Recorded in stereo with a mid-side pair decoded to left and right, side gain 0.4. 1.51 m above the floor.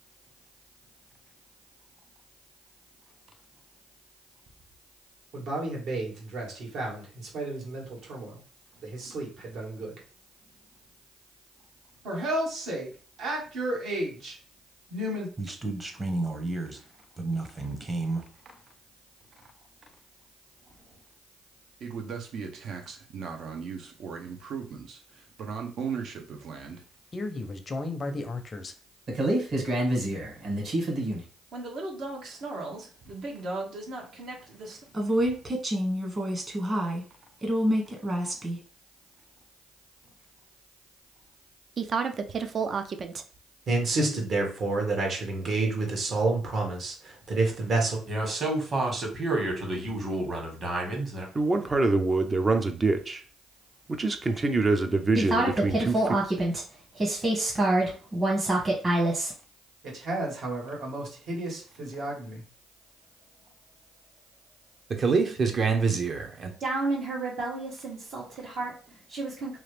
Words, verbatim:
When Bobby had bathed and dressed, he found, in spite of his mental turmoil, that his sleep had done him good. For hell's sake, act your age, Newman. We stood straining our ears, but nothing came. It would thus be a tax not on use or improvements, but on ownership of land. Here he was joined by the archers, the Caliph, his Grand Vizier, and the chief of the eunuch. When the little dog snarls, the big dog does not connect the... Avoid pitching your voice too high. It will make it raspy. He thought of the pitiful occupant. They insisted, therefore, that I should engage with a solemn promise that if the vessel... They are so far superior to the usual run of diamonds that... Through one part of the wood there runs a ditch, which is continued as a division between two... He thought of the pitiful occupant, his face scarred, one socket eyeless. It has, however, a most hideous physiognomy. The Caliph, his Grand Vizier, and... Down in her rebellious, insulted heart, she was con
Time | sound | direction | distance
5.3 | a man speaking | 65° right | 1.7 m
12.1 | a woman speaking | 70° right | 1.9 m
15.4 | a man speaking | 20° right | 1.0 m
21.8 | a man speaking | 65° right | 0.8 m
27.1 | a man speaking | 40° left | 0.6 m
29.1 | a man speaking | 55° right | 1.9 m
31.5 | a woman speaking | 65° right | 1.2 m
34.9 | a woman speaking | 30° right | 1.3 m
41.8 | a woman speaking | 45° right | 0.5 m
43.7 | a man speaking | 55° right | 1.4 m
48.1 | a man speaking | 40° right | 1.7 m
51.4 | a man speaking | 25° right | 0.6 m
55.1 | a woman speaking | 25° right | 1.2 m
59.8 | a man speaking | 70° right | 1.8 m
64.9 | a man speaking | 40° right | 0.9 m
66.6 | a woman speaking | 65° right | 1.4 m